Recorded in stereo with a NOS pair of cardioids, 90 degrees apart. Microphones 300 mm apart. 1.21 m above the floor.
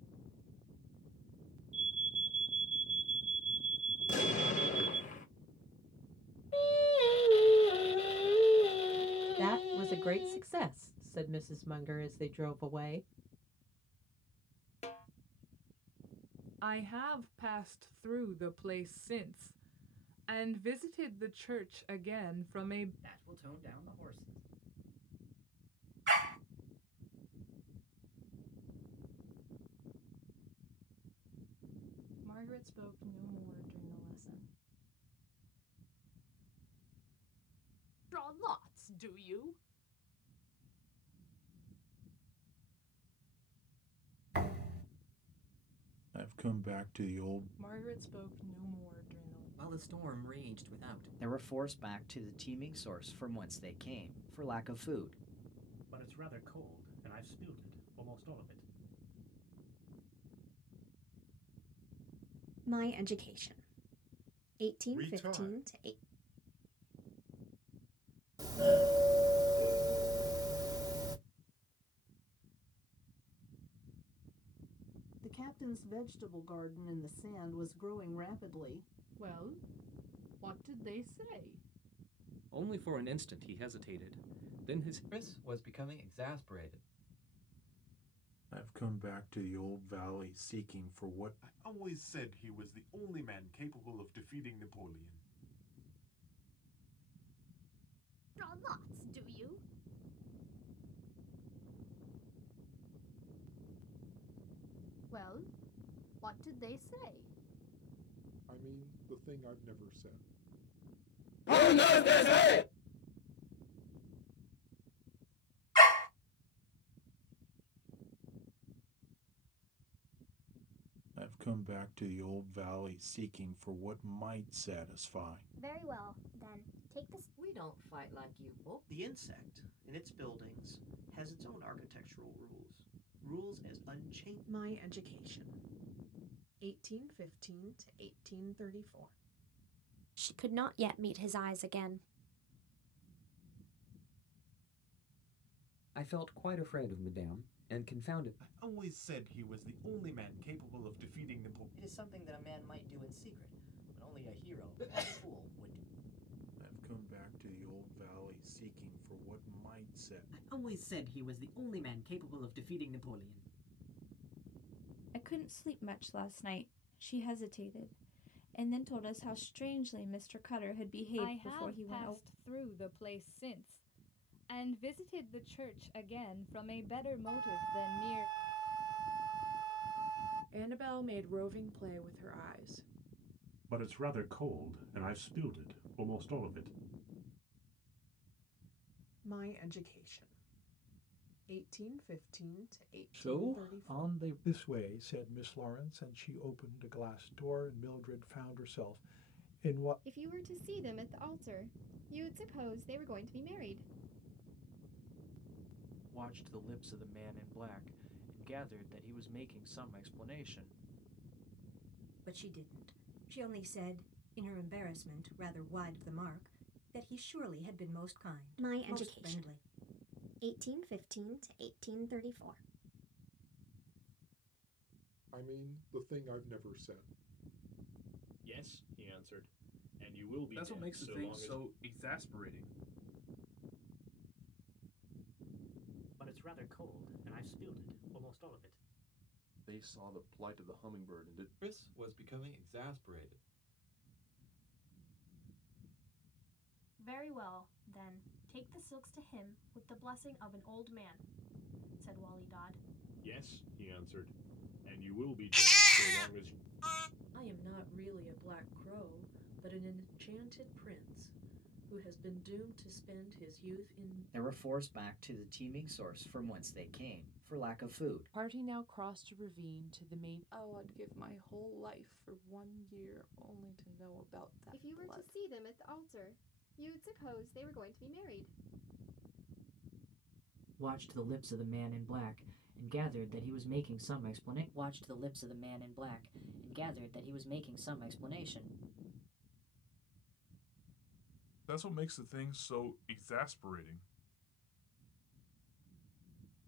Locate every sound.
1.7 s an alarm: 25° right, 1.5 m
4.0 s an explosion: 25° left, 1.0 m
6.5 s singing: 20° left, 1.2 m
9.4 s a woman speaking: 10° right, 0.5 m
14.8 s a snare drum: 25° left, 0.7 m
16.6 s a woman speaking: 45° right, 0.8 m
23.0 s a man speaking: 30° right, 2 m
26.1 s a dog barking: 40° right, 1.8 m
32.2 s a woman speaking: 60° right, 0.7 m
38.1 s a woman speaking: 60° left, 0.7 m
44.3 s a thud: 35° right, 2 m
46.1 s a man speaking: 25° right, 0.7 m
47.6 s a woman speaking: 5° left, 1.0 m
49.6 s a man speaking: 45° right, 1.2 m
51.2 s a man speaking: straight ahead, 0.9 m
55.9 s a man speaking: 45° right, 1.2 m
62.7 s a woman speaking: 30° right, 0.9 m
64.9 s a man speaking: 45° right, 1.0 m
68.4 s a doorbell: 10° right, 1.3 m
75.2 s a woman speaking: 15° left, 1.6 m
79.2 s a woman speaking: 25° right, 0.5 m
82.5 s a man speaking: 40° right, 0.7 m
85.1 s a man speaking: 5° right, 1.9 m
88.5 s a man speaking: 5° left, 1.1 m
91.4 s a man speaking: 5° left, 1.8 m
98.4 s a woman speaking: 45° right, 0.6 m
105.1 s a woman speaking: 10° left, 0.7 m
108.5 s a man speaking: 25° right, 0.7 m
111.5 s a shout: 40° left, 0.6 m
115.8 s a dog barking: 15° left, 1.9 m
121.2 s a man speaking: 25° right, 0.7 m
125.6 s a woman speaking: 10° right, 0.6 m
127.4 s a woman speaking: straight ahead, 1.4 m
128.9 s a man speaking: 30° right, 1.8 m
134.5 s a woman speaking: 45° right, 1.1 m
140.2 s a woman speaking: 65° right, 0.6 m
145.9 s a man speaking: 35° left, 1.0 m
148.4 s a man speaking: 65° right, 0.9 m
151.8 s a man speaking: 5° left, 2 m
154.8 s a sneeze: 10° left, 1.5 m
156.6 s a man speaking: 30° right, 1.1 m
160.3 s a man speaking: 10° left, 2 m
165.1 s a woman speaking: 25° left, 0.6 m
171.2 s a woman speaking: 20° left, 0.6 m
177.3 s a flute: 10° right, 1.8 m
180.5 s a woman speaking: 45° right, 0.9 m
183.7 s a man speaking: 55° right, 1.1 m
189.2 s a woman speaking: 10° left, 1.5 m
193.1 s a man speaking: 20° right, 0.8 m
194.4 s a man speaking: 65° left, 0.8 m
200.1 s a woman speaking: 25° right, 0.6 m
206.1 s a man speaking: 5° right, 0.9 m
212.3 s a woman speaking: 35° right, 1.9 m
218.6 s a woman speaking: 40° right, 0.8 m
225.3 s a man speaking: 30° right, 1.3 m
228.5 s a man speaking: 25° right, 1.4 m
230.6 s a man speaking: 10° left, 2 m
236.2 s a man speaking: straight ahead, 1.8 m
239.7 s a man speaking: 15° right, 1.0 m
241.6 s a man speaking: 20° right, 1.8 m
247.0 s a woman speaking: 5° left, 2 m
253.2 s a man speaking: 25° left, 0.7 m
255.5 s a baby crying: straight ahead, 0.9 m
257.3 s a woman speaking: 30° right, 2.0 m
264.3 s a man speaking: 30° right, 1.5 m
268.3 s a woman speaking: 15° right, 0.6 m
270.5 s a woman speaking: straight ahead, 1.2 m
274.7 s a woman speaking: 10° left, 1.1 m
280.8 s a man speaking: 50° right, 1.2 m
284.7 s a man speaking: 15° right, 1.3 m
291.7 s a man speaking: 65° left, 0.8 m